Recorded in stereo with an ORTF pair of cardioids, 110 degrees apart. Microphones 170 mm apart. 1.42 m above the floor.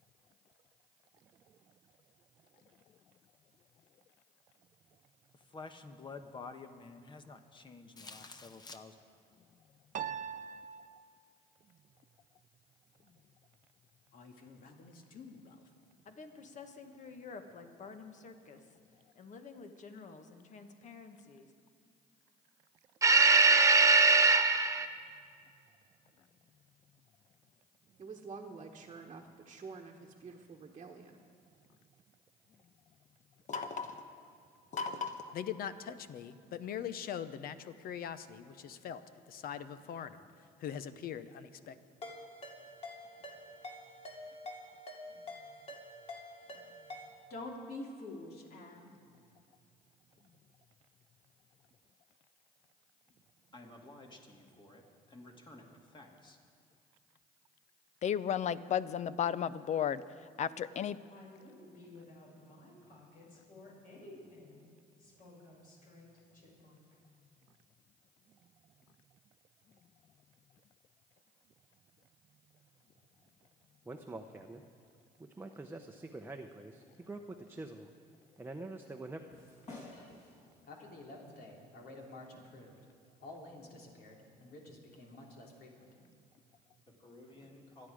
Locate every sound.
5.3 s a man speaking: 30° left, 1.1 m
8.0 s tearing paper: 25° left, 0.9 m
9.9 s a piano: 50° right, 0.7 m
14.1 s a man speaking: 55° left, 2 m
16.1 s a woman speaking: 45° left, 1.5 m
23.0 s an alarm: 20° right, 0.8 m
28.0 s a woman speaking: 35° right, 1.2 m
33.5 s knocking: 45° left, 1.1 m
35.3 s a man speaking: 60° left, 0.8 m
42.0 s a ringtone: 40° left, 3 m
47.3 s a woman speaking: 65° left, 3 m
53.5 s a man speaking: 25° left, 2.5 m
58.0 s a woman speaking: 45° left, 0.6 m
61.1 s a woman speaking: 50° left, 7.5 m
73.8 s a man speaking: 15° right, 0.8 m
79.3 s footsteps: 45° left, 6.5 m
80.7 s a man speaking: 70° left, 3.5 m
86.9 s a man speaking: 30° left, 3 m